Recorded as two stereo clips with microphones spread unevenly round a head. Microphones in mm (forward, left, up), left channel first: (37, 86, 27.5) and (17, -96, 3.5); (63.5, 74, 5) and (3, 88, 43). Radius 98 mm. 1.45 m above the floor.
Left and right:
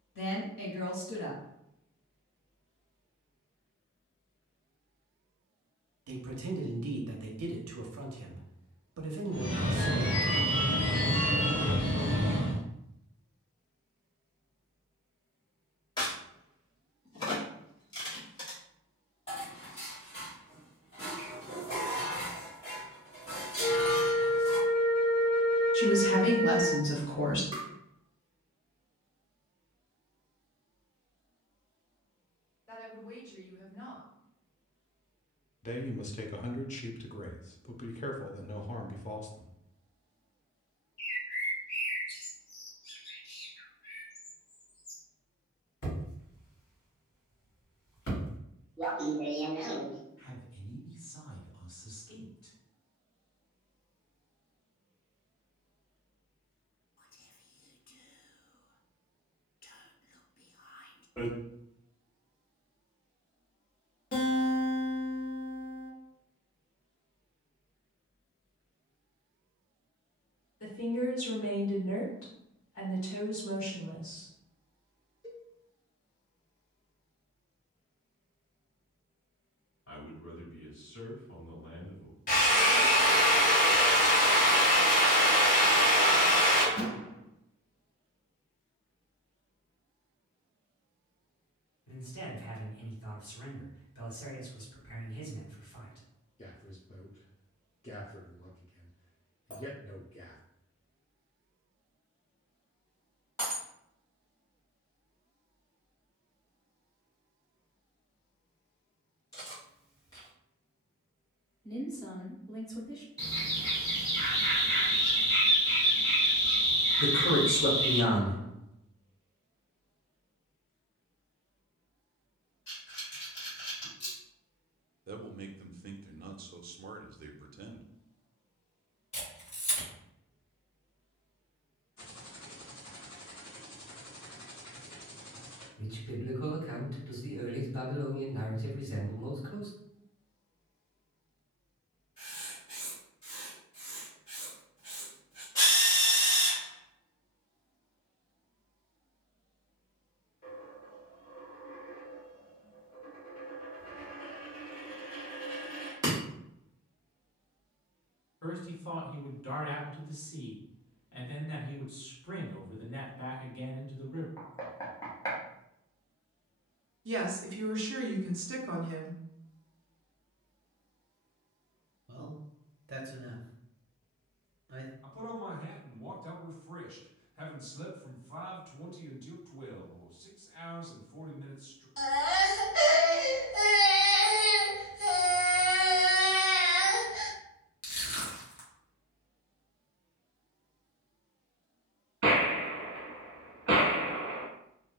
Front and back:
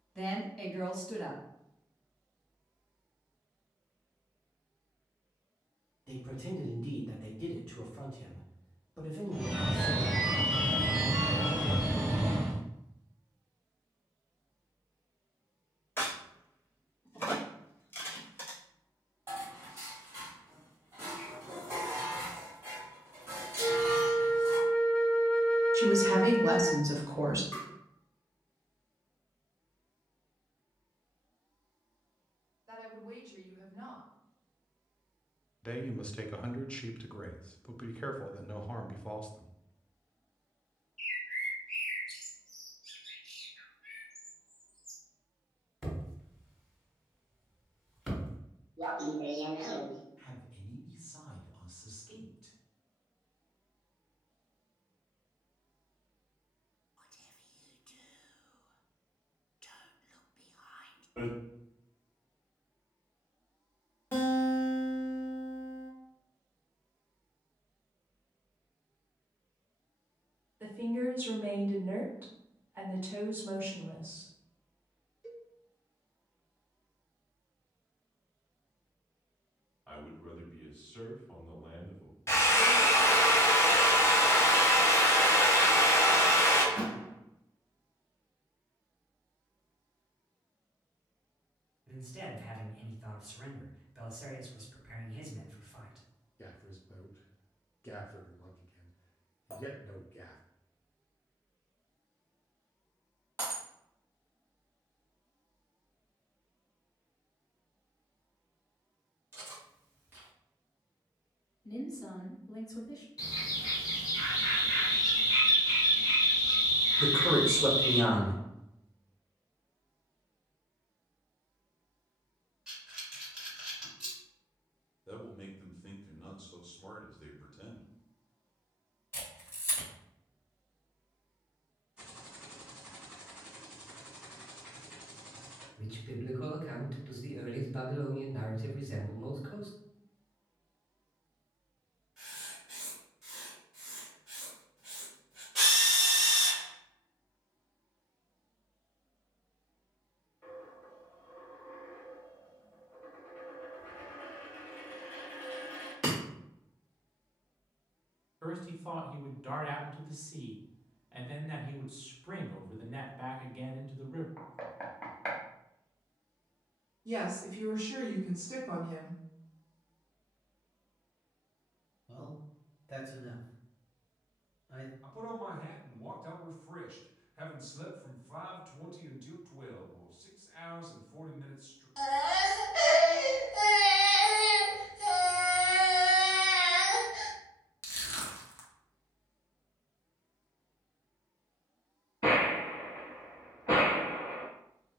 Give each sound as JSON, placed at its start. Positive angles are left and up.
{"t": 0.1, "sound": "a woman speaking", "azimuth_deg": 60, "distance_m": 1.6}
{"t": 6.1, "sound": "a man speaking", "azimuth_deg": -105, "distance_m": 0.8}
{"t": 9.3, "sound": "a phone ringing", "azimuth_deg": 100, "distance_m": 0.8}
{"t": 16.0, "sound": "a crack", "azimuth_deg": 70, "distance_m": 0.9}
{"t": 19.3, "sound": "dishes clattering", "azimuth_deg": 140, "distance_m": 1.5}
{"t": 23.6, "sound": "a flute", "azimuth_deg": 55, "distance_m": 0.5}
{"t": 25.7, "sound": "a woman speaking", "azimuth_deg": 115, "distance_m": 0.9}
{"t": 27.5, "sound": "tapping", "azimuth_deg": -130, "distance_m": 0.6}
{"t": 32.7, "sound": "a woman speaking", "azimuth_deg": 160, "distance_m": 1.5}
{"t": 35.6, "sound": "a man speaking", "azimuth_deg": 30, "distance_m": 0.5}
{"t": 41.0, "sound": "a bird", "azimuth_deg": 95, "distance_m": 0.7}
{"t": 45.8, "sound": "hammering", "azimuth_deg": 80, "distance_m": 2.0}
{"t": 48.8, "sound": "laughter", "azimuth_deg": 180, "distance_m": 0.7}
{"t": 50.2, "sound": "a man speaking", "azimuth_deg": 90, "distance_m": 1.7}
{"t": 57.0, "sound": "whispering", "azimuth_deg": 45, "distance_m": 0.6}
{"t": 61.2, "sound": "hammering", "azimuth_deg": 150, "distance_m": 1.5}
{"t": 64.1, "sound": "a guitar", "azimuth_deg": 60, "distance_m": 1.1}
{"t": 70.6, "sound": "a woman speaking", "azimuth_deg": 110, "distance_m": 1.3}
{"t": 75.2, "sound": "a cowbell", "azimuth_deg": 135, "distance_m": 1.0}
{"t": 79.9, "sound": "a man speaking", "azimuth_deg": 75, "distance_m": 1.9}
{"t": 82.3, "sound": "a drill", "azimuth_deg": 50, "distance_m": 0.7}
{"t": 86.8, "sound": "a thud", "azimuth_deg": 145, "distance_m": 1.9}
{"t": 91.9, "sound": "a man speaking", "azimuth_deg": 85, "distance_m": 1.8}
{"t": 96.4, "sound": "a man speaking", "azimuth_deg": 25, "distance_m": 0.5}
{"t": 99.5, "sound": "a clink", "azimuth_deg": 55, "distance_m": 0.8}
{"t": 103.4, "sound": "breaking glass", "azimuth_deg": 155, "distance_m": 1.8}
{"t": 109.3, "sound": "cutlery clinking", "azimuth_deg": 150, "distance_m": 1.1}
{"t": 111.6, "sound": "a woman speaking", "azimuth_deg": 10, "distance_m": 1.4}
{"t": 113.2, "sound": "a bird", "azimuth_deg": 30, "distance_m": 1.1}
{"t": 117.0, "sound": "a man speaking", "azimuth_deg": 65, "distance_m": 0.9}
{"t": 122.7, "sound": "breathing", "azimuth_deg": 105, "distance_m": 1.5}
{"t": 125.1, "sound": "a man speaking", "azimuth_deg": -75, "distance_m": 0.5}
{"t": 129.1, "sound": "a camera shutter", "azimuth_deg": 55, "distance_m": 1.5}
{"t": 132.0, "sound": "typing on a keyboard", "azimuth_deg": 85, "distance_m": 1.9}
{"t": 135.8, "sound": "a man speaking", "azimuth_deg": 85, "distance_m": 1.8}
{"t": 142.2, "sound": "writing", "azimuth_deg": 130, "distance_m": 1.6}
{"t": 145.6, "sound": "a drill", "azimuth_deg": 135, "distance_m": 1.0}
{"t": 150.4, "sound": "a dropped coin", "azimuth_deg": 75, "distance_m": 1.7}
{"t": 156.0, "sound": "breaking glass", "azimuth_deg": -170, "distance_m": 1.0}
{"t": 158.4, "sound": "a man speaking", "azimuth_deg": 85, "distance_m": 1.3}
{"t": 164.4, "sound": "knocking", "azimuth_deg": 115, "distance_m": 0.5}
{"t": 167.1, "sound": "a woman speaking", "azimuth_deg": -130, "distance_m": 0.7}
{"t": 172.1, "sound": "a man speaking", "azimuth_deg": -75, "distance_m": 0.6}
{"t": 175.0, "sound": "a man speaking", "azimuth_deg": 100, "distance_m": 1.6}
{"t": 182.0, "sound": "a baby crying", "azimuth_deg": 85, "distance_m": 2.0}
{"t": 187.8, "sound": "crushing", "azimuth_deg": 45, "distance_m": 0.9}
{"t": 192.2, "sound": "a gunshot", "azimuth_deg": -95, "distance_m": 1.0}